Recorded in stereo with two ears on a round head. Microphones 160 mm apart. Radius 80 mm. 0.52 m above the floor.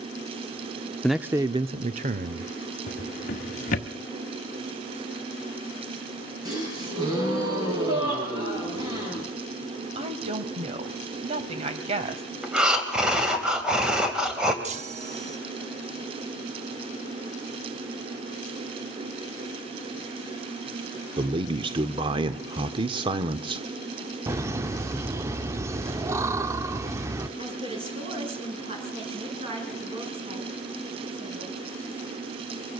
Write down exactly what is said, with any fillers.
The next day Vincent returned. I don't know. Nothing, I guess. The lady stood by in haughty silence.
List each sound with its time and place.
1.0 s a man speaking: 5° left (ahead or behind), 0.8 m; by 2.5 s 50° right (ahead or behind), 1.7 m
2.9 s a drawer: 50° left (ahead or behind), 1.3 m
6.5 s a gasp: 20° right (ahead or behind), 7 m
9.9 s a woman speaking: 35° right (ahead or behind), 2.5 m
12.4 s breathing: 5° right (ahead or behind), 3 m
14.6 s a chime: 40° right (ahead or behind), 1.3 m
21.2 s a man speaking: 30° right (ahead or behind), 1.6 m
24.3 s laughter: 15° right (ahead or behind), 0.9 m
27.4 s a woman speaking: 30° right (ahead or behind), 6.5 m